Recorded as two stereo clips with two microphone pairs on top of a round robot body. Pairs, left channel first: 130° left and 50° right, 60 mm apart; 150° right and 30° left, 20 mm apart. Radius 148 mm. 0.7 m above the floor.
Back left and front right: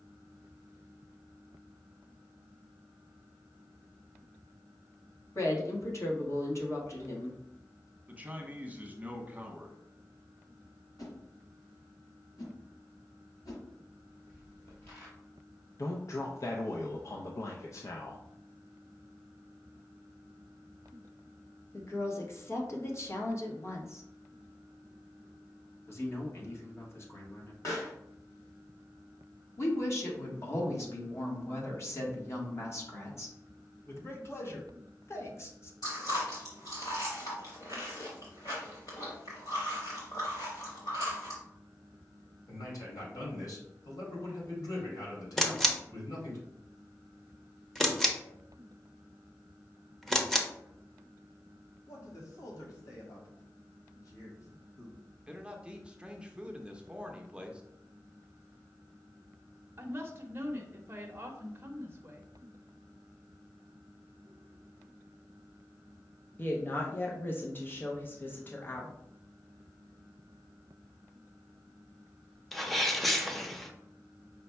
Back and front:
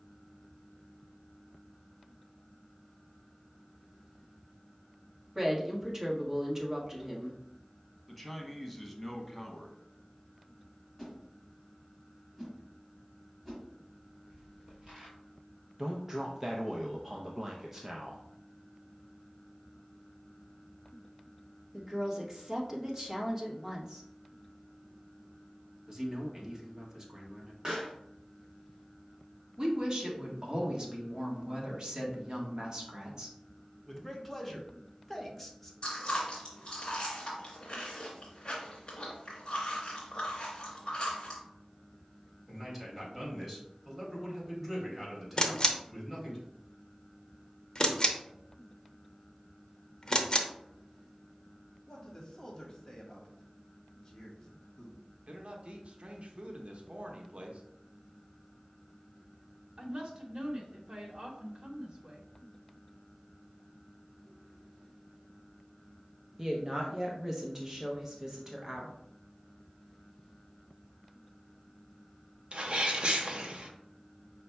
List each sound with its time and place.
5.3 s a woman speaking: 95° left, 1.6 m
8.1 s a man speaking: 70° right, 1.2 m
11.0 s a whoosh: 115° left, 2.5 m
13.9 s footsteps: 70° left, 0.7 m; by 15.1 s 85° left, 1.3 m
15.8 s a man speaking: 100° left, 0.7 m
21.7 s a woman speaking: 95° left, 1.4 m
25.9 s a man speaking: 90° left, 1.5 m
27.6 s a pop: 90° left, 1.4 m
29.6 s a woman speaking: 85° left, 1.5 m
33.9 s a man speaking: 130° left, 1.4 m
35.8 s chewing: 150° left, 0.5 m
42.5 s a man speaking: 110° left, 2.5 m
45.4 s a camera shutter: 140° right, 0.9 m
51.9 s a man speaking: 135° left, 1.5 m
55.3 s a man speaking: 10° left, 0.8 m
59.8 s a woman speaking: 5° right, 0.9 m
66.4 s a woman speaking: 90° left, 0.9 m
72.5 s a sneeze: 35° left, 1.0 m